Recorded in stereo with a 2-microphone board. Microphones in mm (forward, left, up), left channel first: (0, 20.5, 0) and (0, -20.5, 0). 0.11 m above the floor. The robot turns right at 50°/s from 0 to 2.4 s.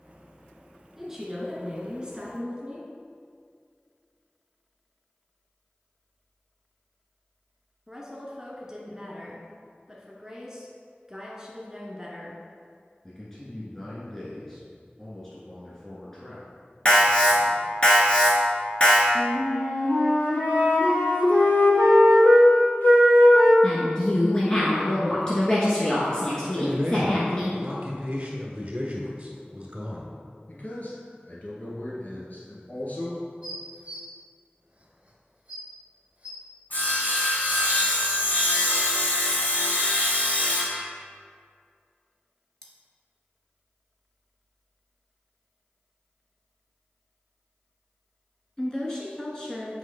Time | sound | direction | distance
1.0 | a woman speaking | 10° right (ahead or behind) | 1.8 m
7.9 | a woman speaking | 15° right (ahead or behind) | 1.1 m
13.0 | a man speaking | 15° left (ahead or behind) | 1.6 m
16.9 | an alarm | 25° left (ahead or behind) | 1.4 m
19.1 | a flute | 65° left (ahead or behind) | 1.4 m
23.6 | a woman speaking | 20° left (ahead or behind) | 1.3 m
26.6 | a man speaking | 25° right (ahead or behind) | 1.1 m
30.5 | a man speaking | 45° left (ahead or behind) | 1.7 m
33.4 | dishes clattering | 35° right (ahead or behind) | 1.2 m
36.7 | sawing | 50° left (ahead or behind) | 2 m
42.6 | cutlery clinking | 15° left (ahead or behind) | 1.0 m
48.6 | a woman speaking | 15° left (ahead or behind) | 1.2 m